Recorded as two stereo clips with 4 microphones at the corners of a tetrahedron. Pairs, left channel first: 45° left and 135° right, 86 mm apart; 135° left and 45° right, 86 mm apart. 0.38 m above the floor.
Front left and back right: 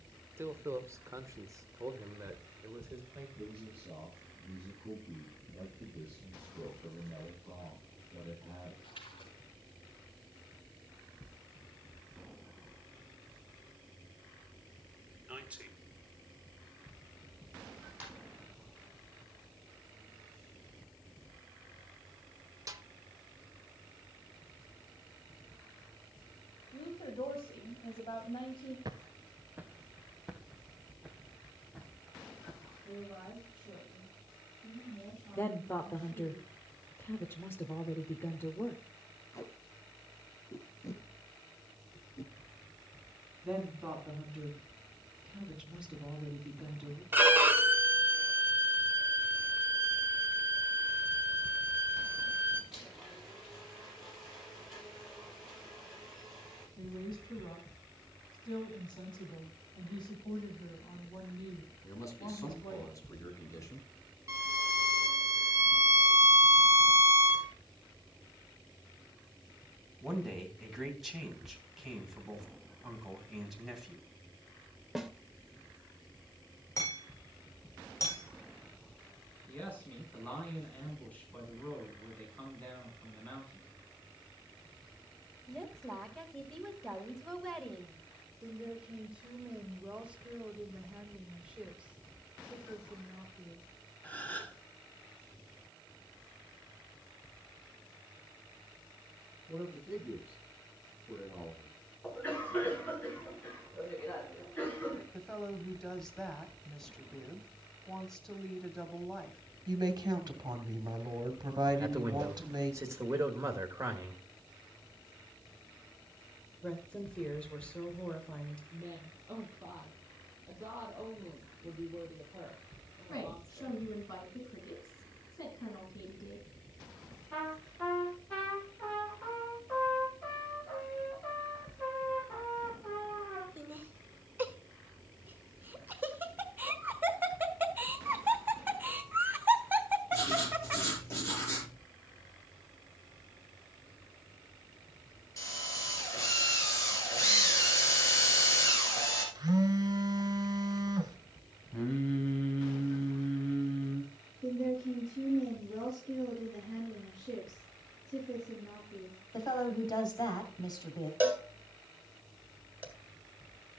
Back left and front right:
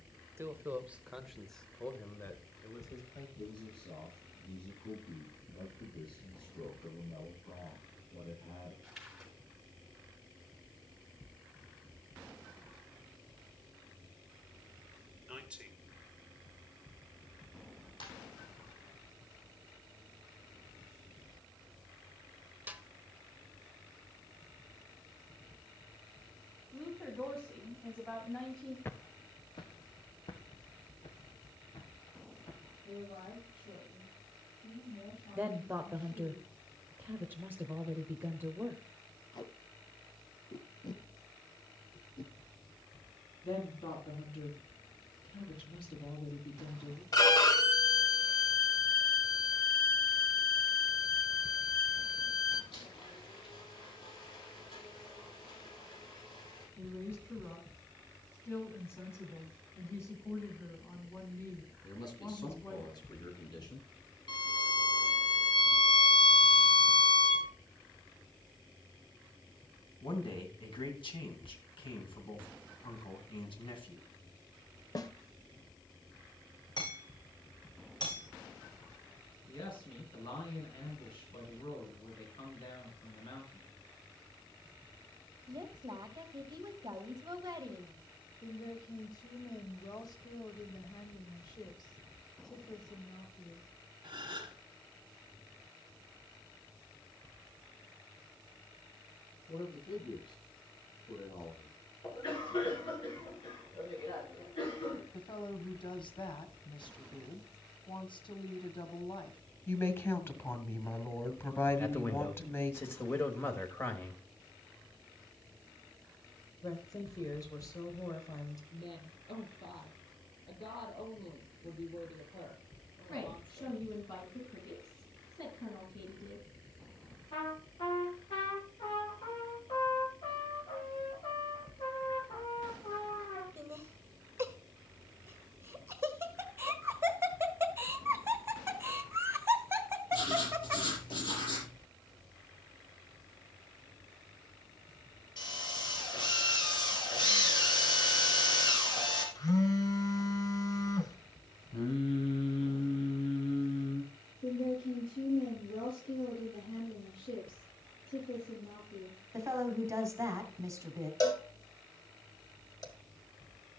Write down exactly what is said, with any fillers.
Till Philip's conscience told him that it was his pipe. It was a soft, musical beat, like the distant stroke of a metal gong, but it had it. Ninety. Luther Dorsey is about nineteen. They arrived shortly. Then thought the hunter, cabbage must have already begun to work. Then thought the hunter, cabbage must have already begun to work. They raised her up, still insensible, and he supported her on one knee. There must be some cause for your condition. One day, a great change came for both uncle and nephew. Yes, mate, the lion ambushed by the road where they come down from the mountain. Looks like our Kitty was going to a wedding. Then there came two men well skilled in the handling of ships, Tiphys and Nauplius. One of the figures, put in Oliver. The fellow who does that, Mister Bib, wants to lead a double life. You may count upon me, my lord, provided At the you window want to make... sits the widowed mother crying. Threats and fears were so horrifying. Men, oh God, a god only would be worthy of her. Pray, shall you invite the critics? Said Colonel Katydid. Then there came two men well skilled in the handling of ships, Tiphys and Nauplius. The fellow who does that, Mister Bib.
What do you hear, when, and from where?
0.4 s a man speaking: 85° right, 1.0 m; by 3.3 s 165° left, 1.4 m
3.4 s a man speaking: 155° left, 7.5 m
8.8 s a splash: 45° left, 4.5 m
15.3 s a man speaking: 95° right, 1.5 m
18.0 s a ringtone: 150° left, 6 m
22.7 s a snare drum: 105° right, 0.9 m
26.7 s a woman speaking: 55° left, 2 m
28.9 s footsteps: 165° right, 0.5 m; by 32.6 s 125° left, 2.5 m
32.8 s a woman speaking: 150° left, 8.5 m
35.4 s a woman speaking: straight ahead, 1.0 m
39.3 s tape being pulled: 100° left, 1.2 m
43.4 s a woman speaking: 145° left, 3.5 m
47.1 s a violin: 160° left, 1.1 m
52.7 s a blender: 140° left, 6.5 m
56.8 s a woman speaking: 75° left, 3.5 m
61.8 s a man speaking: 100° left, 3.5 m
64.3 s a violin: 165° left, 1.1 m
70.0 s a man speaking: 135° left, 3 m
75.0 s a snare drum: 140° left, 1.1 m
76.8 s hammering: 100° left, 6 m
79.5 s a man speaking: 115° left, 5 m
85.5 s a woman speaking: 40° right, 1.8 m
88.4 s a woman speaking: 150° left, 2 m
94.0 s a gasp: 30° right, 1.7 m
99.5 s a man speaking: 150° left, 6.5 m
102.0 s a cough: 115° left, 5.5 m
105.1 s a woman speaking: 130° left, 1.9 m
109.7 s a woman speaking: 170° right, 2 m
111.8 s a man speaking: straight behind, 1.5 m
116.6 s a woman speaking: 120° left, 1.6 m
118.7 s a woman speaking: 160° left, 6.5 m
123.1 s a woman speaking: 95° left, 6 m
127.3 s a trumpet: 120° left, 4.5 m
133.6 s laughter: 85° right, 1.3 m
140.1 s writing: 110° left, 7 m
145.4 s a drill: 100° left, 3 m
149.3 s a phone buzzing: straight behind, 0.8 m
151.7 s singing: 120° left, 2 m
154.4 s a woman speaking: 130° left, 8.5 m
159.3 s a woman speaking: 5° left, 2.5 m
161.2 s a cowbell: 160° left, 1.7 m